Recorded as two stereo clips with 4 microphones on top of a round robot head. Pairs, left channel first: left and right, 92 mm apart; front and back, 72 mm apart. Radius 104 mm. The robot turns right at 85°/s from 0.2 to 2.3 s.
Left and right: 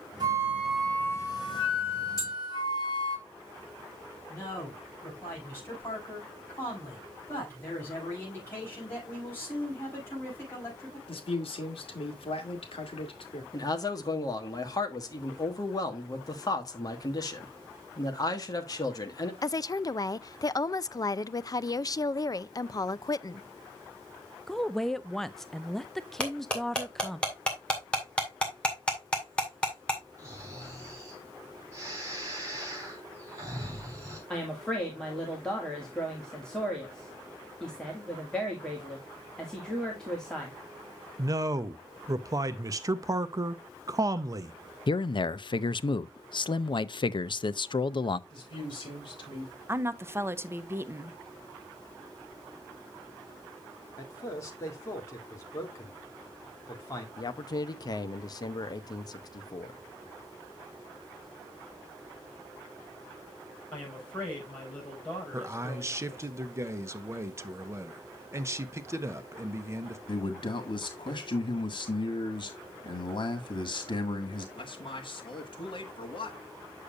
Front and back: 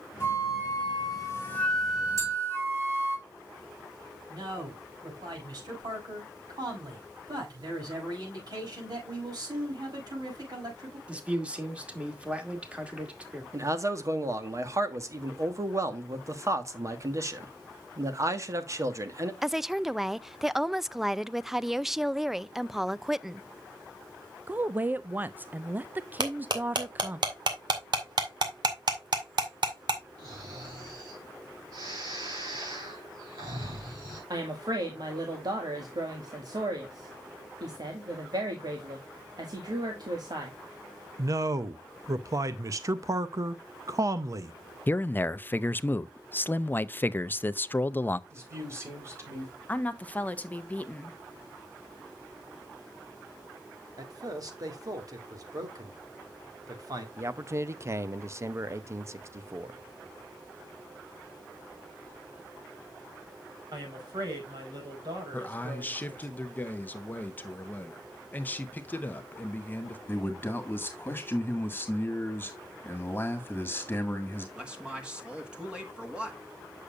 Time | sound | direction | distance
0.2 | a flute | 50° right | 3 m
2.2 | tapping | 145° left | 8 m
4.3 | a man speaking | 160° left | 7 m
11.1 | a man speaking | 110° left | 2 m
13.5 | a man speaking | 140° left | 1.5 m
19.4 | a woman speaking | 100° left | 0.5 m
24.5 | a woman speaking | 170° left | 0.6 m
26.2 | cutlery clinking | 170° left | 2 m
30.2 | snoring | 150° right | 4 m
34.3 | a woman speaking | 170° left | 2.0 m
41.2 | a man speaking | 140° right | 0.7 m
44.9 | a man speaking | 65° left | 0.6 m
48.3 | a man speaking | 130° left | 4 m
49.7 | a woman speaking | 50° right | 0.9 m
54.0 | a man speaking | 150° left | 2 m
57.2 | a man speaking | 135° left | 0.8 m
63.7 | a woman speaking | 165° left | 5.5 m
65.3 | a man speaking | 50° right | 0.8 m
70.1 | a man speaking | 70° left | 1.7 m
74.5 | a man speaking | 105° left | 1.5 m